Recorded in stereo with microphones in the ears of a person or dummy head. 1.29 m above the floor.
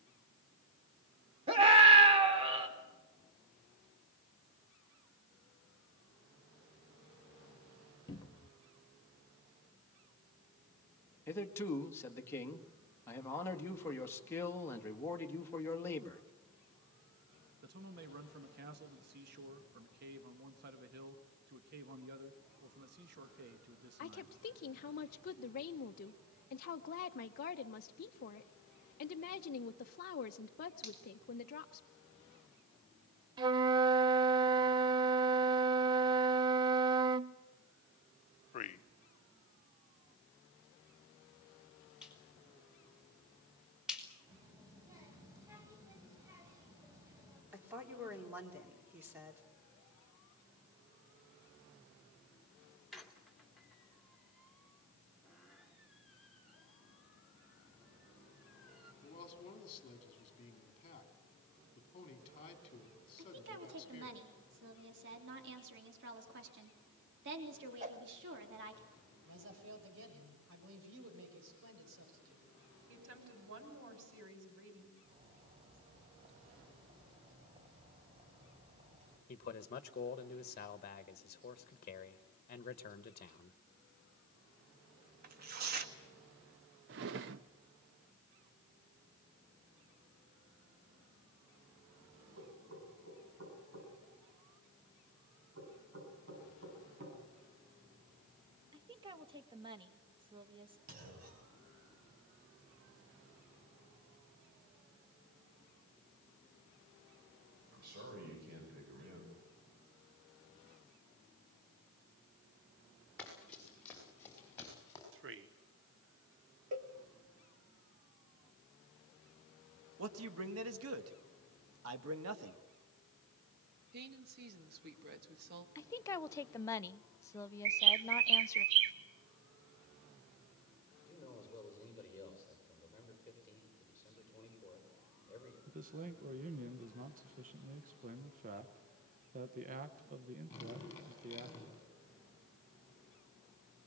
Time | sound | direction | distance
1.5 | a scream | 35° right (ahead or behind) | 4 m
8.1 | a cupboard door | 25° left (ahead or behind) | 1.0 m
11.3 | a man speaking | 15° left (ahead or behind) | 1.7 m
17.6 | a man speaking | 55° right (ahead or behind) | 1.5 m
24.0 | a woman speaking | 50° left (ahead or behind) | 0.8 m
30.8 | a finger snap | 25° right (ahead or behind) | 5 m
33.4 | a flute | 25° right (ahead or behind) | 0.5 m
38.5 | a man speaking | 40° left (ahead or behind) | 0.6 m
42.0 | a clap | 5° right (ahead or behind) | 5 m
44.3 | a child speaking | 20° right (ahead or behind) | 6.5 m
47.5 | a woman speaking | 10° right (ahead or behind) | 3 m
52.9 | a squeak | 5° left (ahead or behind) | 1.5 m
59.0 | a man speaking | 30° left (ahead or behind) | 3.5 m
63.2 | a woman speaking | 65° right (ahead or behind) | 3.5 m
67.8 | a whoosh | 40° right (ahead or behind) | 2.5 m
69.2 | a man speaking | 75° right (ahead or behind) | 7 m
72.9 | a woman speaking | 70° right (ahead or behind) | 6.5 m
75.0 | a bird | 30° right (ahead or behind) | 6 m
79.3 | a man speaking | 40° left (ahead or behind) | 1.0 m
85.2 | tearing paper | 45° right (ahead or behind) | 1.5 m
86.9 | a drawer | 55° right (ahead or behind) | 0.8 m
92.4 | knocking | 70° right (ahead or behind) | 10 m
98.7 | a woman speaking | 25° right (ahead or behind) | 1.8 m
100.9 | a clunk | 50° right (ahead or behind) | 5.5 m
107.7 | a man speaking | 55° right (ahead or behind) | 7 m
113.2 | running footsteps | 5° left (ahead or behind) | 9.5 m
115.1 | a man speaking | 65° right (ahead or behind) | 1.1 m
116.7 | a cowbell | 40° right (ahead or behind) | 1.7 m
120.0 | a man speaking | 85° right | 1.8 m
123.9 | a woman speaking | 60° right (ahead or behind) | 2 m
125.8 | a woman speaking | 15° left (ahead or behind) | 0.5 m
127.7 | a bird | 65° right (ahead or behind) | 0.7 m
131.1 | a man speaking | 10° left (ahead or behind) | 6 m
135.7 | a man speaking | 40° right (ahead or behind) | 1.2 m
140.5 | dripping | 20° left (ahead or behind) | 8 m